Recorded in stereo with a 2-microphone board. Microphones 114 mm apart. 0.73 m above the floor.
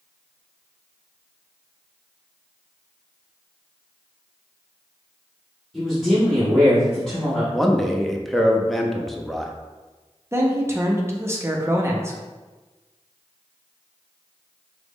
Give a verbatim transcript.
He was dimly aware that the tumult. One day, a pair of bantams arrived. Then he turned to the Scarecrow and asked,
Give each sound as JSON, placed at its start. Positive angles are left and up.
{"t": 5.7, "sound": "a man speaking", "side_deg": 0, "distance_m": 1.3}
{"t": 7.5, "sound": "a man speaking", "side_deg": 0, "distance_m": 0.5}
{"t": 10.3, "sound": "a man speaking", "side_deg": -20, "distance_m": 0.6}